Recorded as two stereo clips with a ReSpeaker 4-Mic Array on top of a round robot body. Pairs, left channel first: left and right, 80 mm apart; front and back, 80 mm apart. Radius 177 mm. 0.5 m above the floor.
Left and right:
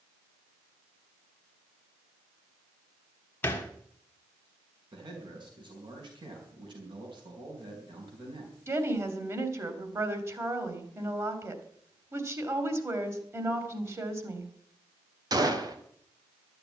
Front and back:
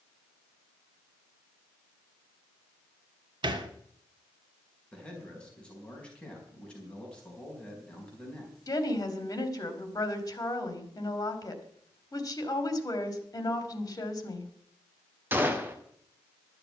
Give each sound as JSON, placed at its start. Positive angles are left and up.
{"t": 3.4, "sound": "a thud", "azimuth_deg": 155, "distance_m": 1.5}
{"t": 4.9, "sound": "a man speaking", "azimuth_deg": -80, "distance_m": 4.5}
{"t": 8.7, "sound": "a woman speaking", "azimuth_deg": -40, "distance_m": 3.0}
{"t": 15.3, "sound": "a gunshot", "azimuth_deg": -115, "distance_m": 2.0}